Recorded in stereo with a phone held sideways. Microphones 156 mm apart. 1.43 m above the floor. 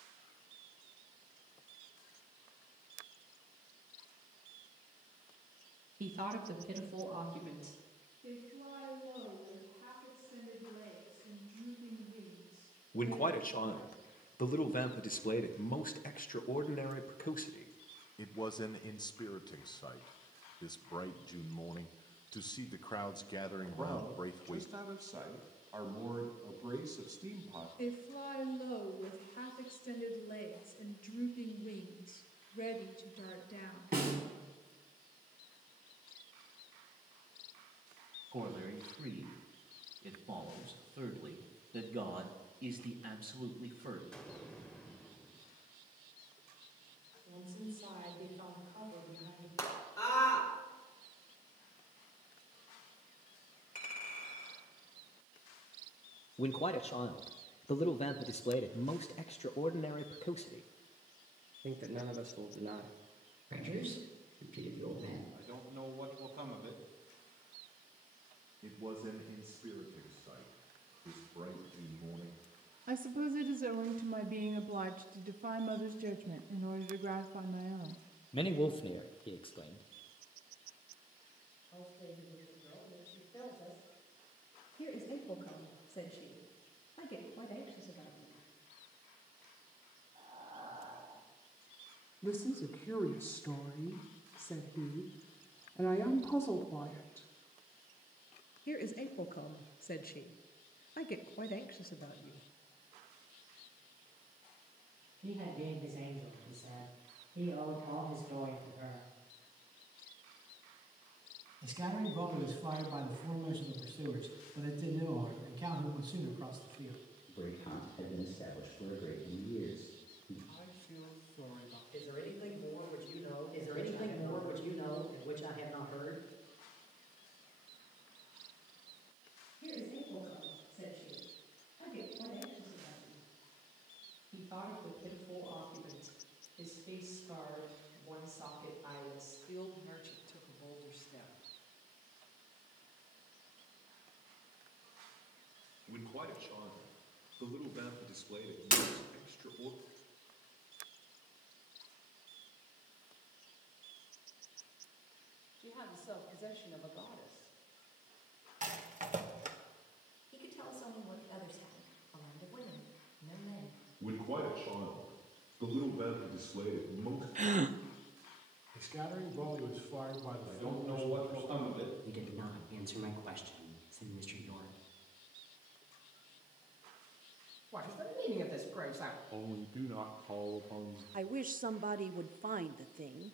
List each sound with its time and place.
6.0 s a woman speaking: 60° right (ahead or behind), 1.3 m; by 7.8 s 70° right (ahead or behind), 3.5 m
8.2 s a woman speaking: 85° right, 3.5 m
12.9 s a man speaking: 60° left (ahead or behind), 0.8 m
18.2 s a man speaking: 30° left (ahead or behind), 0.8 m
23.6 s a man speaking: 25° right (ahead or behind), 1.8 m
27.8 s a woman speaking: 65° left (ahead or behind), 1.7 m
33.9 s a snare drum: 75° right (ahead or behind), 4.5 m
38.3 s a man speaking: 65° right (ahead or behind), 1.6 m
44.1 s an explosion: 5° left (ahead or behind), 1.7 m
47.2 s a woman speaking: 80° right, 5 m
49.6 s a scream: 20° left (ahead or behind), 4.5 m
53.8 s a clink: 55° left (ahead or behind), 3.5 m
56.4 s a man speaking: 45° left (ahead or behind), 0.5 m
61.6 s a man speaking: 55° right (ahead or behind), 0.9 m
63.5 s a man speaking: 65° right (ahead or behind), 4.5 m
65.3 s a man speaking: 80° right, 2 m
68.6 s a man speaking: 35° right (ahead or behind), 1.5 m
72.9 s a woman speaking: 65° right (ahead or behind), 0.6 m
78.3 s a man speaking: 35° left (ahead or behind), 0.6 m
81.7 s a woman speaking: 20° left (ahead or behind), 7 m
84.8 s a woman speaking: 40° left (ahead or behind), 1.9 m
90.2 s breathing: 50° right (ahead or behind), 4 m
92.2 s a woman speaking: 15° left (ahead or behind), 1.1 m
98.7 s a woman speaking: 70° left (ahead or behind), 0.9 m
105.2 s a man speaking: 75° right (ahead or behind), 7.5 m
111.6 s a man speaking: 30° right (ahead or behind), 2 m
117.3 s a man speaking: 35° left (ahead or behind), 3.5 m
120.5 s a man speaking: 75° left (ahead or behind), 2 m
121.9 s a man speaking: 65° left (ahead or behind), 5.5 m
123.5 s a man speaking: 55° left (ahead or behind), 5 m
129.6 s a woman speaking: 50° left (ahead or behind), 8 m
134.3 s a woman speaking: 20° right (ahead or behind), 8 m
139.5 s a woman speaking: 65° left (ahead or behind), 2 m
145.9 s a man speaking: 75° right (ahead or behind), 1.9 m
148.7 s breaking glass: 60° left (ahead or behind), 2.5 m
155.6 s a woman speaking: 25° left (ahead or behind), 3 m
158.6 s a rattle: 55° right (ahead or behind), 1.0 m
160.3 s a woman speaking: 35° left (ahead or behind), 4.5 m
164.0 s a man speaking: 55° right (ahead or behind), 2.5 m
167.3 s a gasp: 50° right (ahead or behind), 0.6 m
168.7 s a man speaking: 15° right (ahead or behind), 3 m
170.4 s a man speaking: 55° right (ahead or behind), 8 m
172.0 s a woman speaking: 85° right, 2.5 m
177.7 s a man speaking: 20° right (ahead or behind), 2 m
179.3 s a man speaking: 30° right (ahead or behind), 0.7 m
181.1 s a woman speaking: 60° right (ahead or behind), 0.5 m